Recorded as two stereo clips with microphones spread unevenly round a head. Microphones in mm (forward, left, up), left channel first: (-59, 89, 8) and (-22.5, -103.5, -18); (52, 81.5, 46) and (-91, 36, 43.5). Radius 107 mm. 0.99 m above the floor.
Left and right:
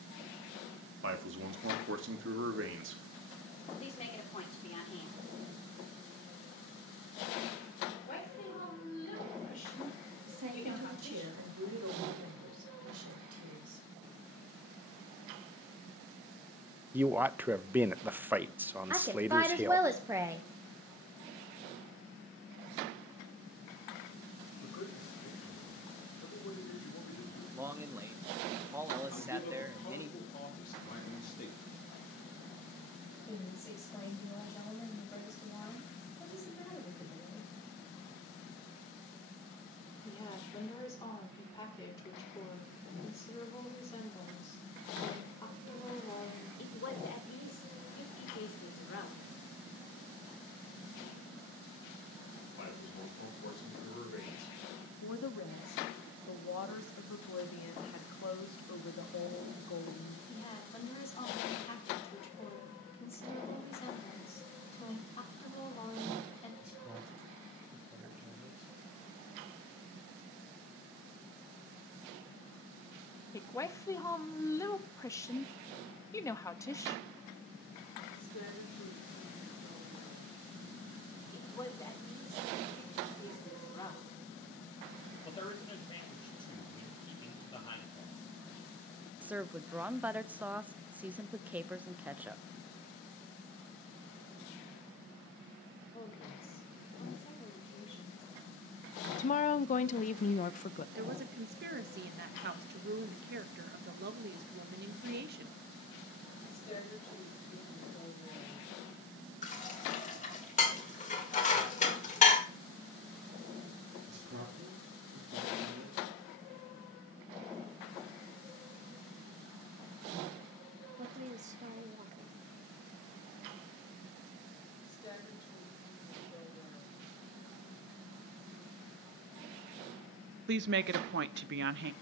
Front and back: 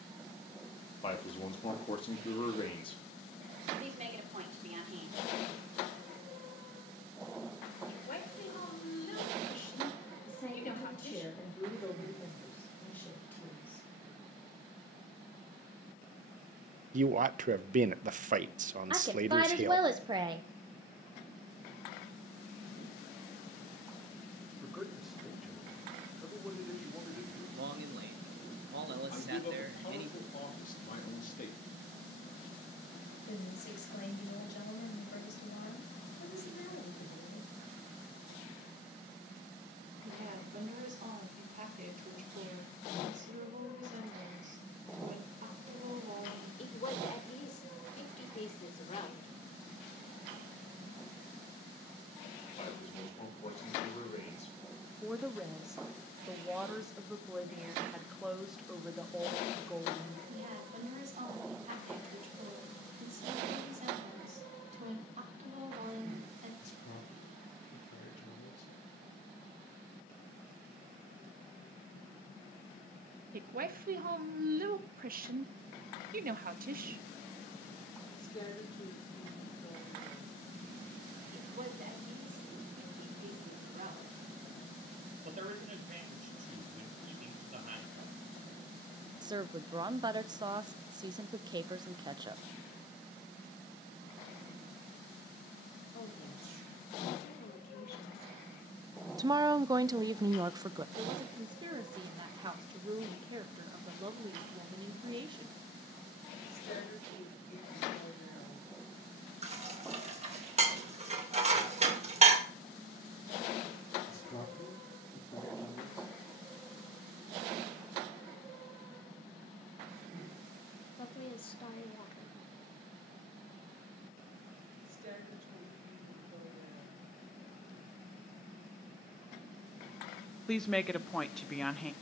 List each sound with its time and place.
1.0 s a man speaking: 45° right, 1.6 m
3.8 s a woman speaking: 160° left, 7.5 m
7.9 s a woman speaking: 40° left, 7 m
10.2 s a woman speaking: 60° right, 4 m
16.9 s a man speaking: 155° right, 0.6 m
18.9 s a woman speaking: 130° right, 0.9 m
24.6 s a man speaking: 110° left, 4.5 m
27.5 s a man speaking: 155° right, 1.2 m
29.1 s a man speaking: 45° left, 2.5 m
33.3 s a woman speaking: 20° left, 5 m
40.0 s a woman speaking: 170° left, 8 m
46.6 s a woman speaking: 60° left, 3.5 m
52.6 s a man speaking: 60° left, 7 m
55.0 s a woman speaking: 110° left, 1.4 m
60.3 s a woman speaking: 160° left, 7.5 m
66.6 s a man speaking: 5° left, 4 m
73.3 s a woman speaking: 175° left, 1.2 m
78.1 s a woman speaking: 75° left, 8 m
81.3 s a woman speaking: 175° left, 7.5 m
85.2 s a man speaking: 170° left, 6.5 m
89.2 s a woman speaking: 140° right, 0.6 m
95.9 s a woman speaking: 35° left, 3 m
99.2 s a woman speaking: 145° left, 0.6 m
101.0 s a woman speaking: 100° right, 1.0 m
106.4 s a woman speaking: 35° left, 5 m
109.4 s dishes clattering: 155° left, 2.5 m
114.1 s a man speaking: 45° right, 3.5 m
121.0 s a woman speaking: 35° right, 1.1 m
124.8 s a woman speaking: 170° left, 4.5 m
130.5 s a woman speaking: 70° right, 0.5 m